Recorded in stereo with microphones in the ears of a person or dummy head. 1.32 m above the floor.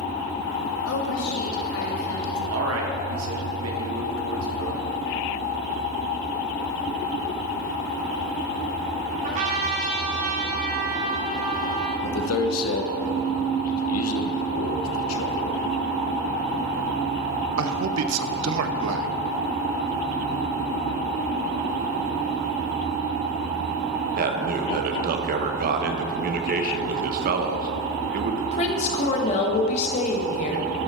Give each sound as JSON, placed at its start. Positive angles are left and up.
{"t": 0.8, "sound": "a woman speaking", "side_deg": 85, "distance_m": 2.0}
{"t": 2.5, "sound": "a man speaking", "side_deg": -80, "distance_m": 1.6}
{"t": 9.2, "sound": "a trumpet", "side_deg": -30, "distance_m": 0.9}
{"t": 12.0, "sound": "a man speaking", "side_deg": 80, "distance_m": 0.9}
{"t": 17.6, "sound": "a man speaking", "side_deg": -65, "distance_m": 0.7}
{"t": 24.2, "sound": "a man speaking", "side_deg": -60, "distance_m": 0.9}
{"t": 28.5, "sound": "a woman speaking", "side_deg": 30, "distance_m": 1.3}